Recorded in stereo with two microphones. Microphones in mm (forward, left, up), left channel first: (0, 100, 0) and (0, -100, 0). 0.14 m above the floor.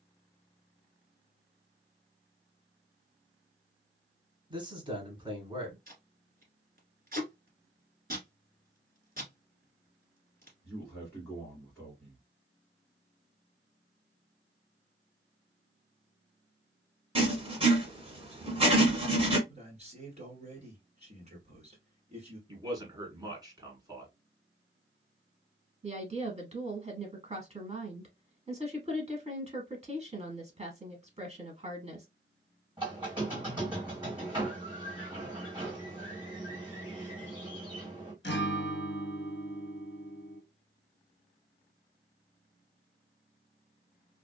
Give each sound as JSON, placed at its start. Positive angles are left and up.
{"t": 4.5, "sound": "a man speaking", "side_deg": -25, "distance_m": 1.3}
{"t": 5.9, "sound": "tape being pulled", "side_deg": -45, "distance_m": 1.7}
{"t": 10.6, "sound": "a man speaking", "side_deg": 10, "distance_m": 1.7}
{"t": 17.1, "sound": "writing", "side_deg": -30, "distance_m": 1.2}
{"t": 19.5, "sound": "a man speaking", "side_deg": -35, "distance_m": 1.7}
{"t": 22.5, "sound": "a man speaking", "side_deg": -20, "distance_m": 1.3}
{"t": 25.8, "sound": "a woman speaking", "side_deg": -35, "distance_m": 1.3}
{"t": 32.8, "sound": "a squeak", "side_deg": -25, "distance_m": 2.0}
{"t": 38.2, "sound": "a guitar", "side_deg": 60, "distance_m": 0.7}